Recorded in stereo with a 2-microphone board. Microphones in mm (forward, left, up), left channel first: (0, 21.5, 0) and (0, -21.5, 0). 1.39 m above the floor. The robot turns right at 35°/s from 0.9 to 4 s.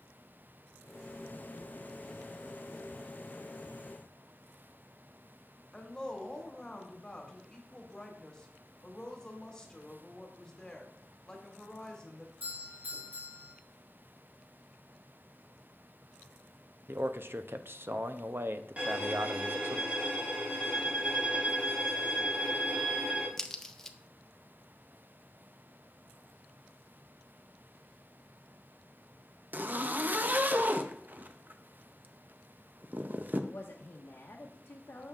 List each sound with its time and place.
5.7 s a woman speaking: 20° left (ahead or behind), 1.5 m
12.4 s a doorbell: 55° right (ahead or behind), 4 m
16.9 s a man speaking: 70° right (ahead or behind), 0.5 m
18.8 s a violin: 35° right (ahead or behind), 2.0 m
23.4 s a crack: 10° left (ahead or behind), 0.6 m
29.5 s a zipper: 50° right (ahead or behind), 0.5 m
33.5 s a woman speaking: 75° left (ahead or behind), 0.8 m